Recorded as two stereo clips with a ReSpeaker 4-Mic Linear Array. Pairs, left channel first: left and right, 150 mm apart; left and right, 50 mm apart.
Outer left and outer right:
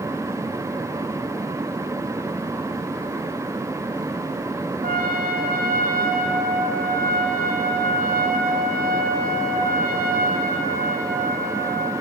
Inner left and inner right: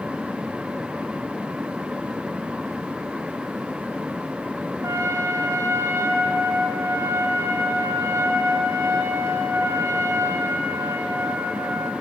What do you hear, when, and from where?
4.8 s a trumpet: 85° right, 0.6 m